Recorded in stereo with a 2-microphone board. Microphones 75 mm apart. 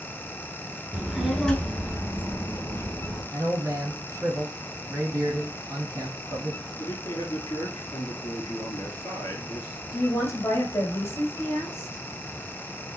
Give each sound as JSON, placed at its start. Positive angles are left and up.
{"t": 0.9, "sound": "a child speaking", "side_deg": -20, "distance_m": 0.7}
{"t": 3.3, "sound": "a man speaking", "side_deg": -45, "distance_m": 2.5}
{"t": 6.8, "sound": "a man speaking", "side_deg": 50, "distance_m": 2.0}
{"t": 9.9, "sound": "a woman speaking", "side_deg": 40, "distance_m": 2.0}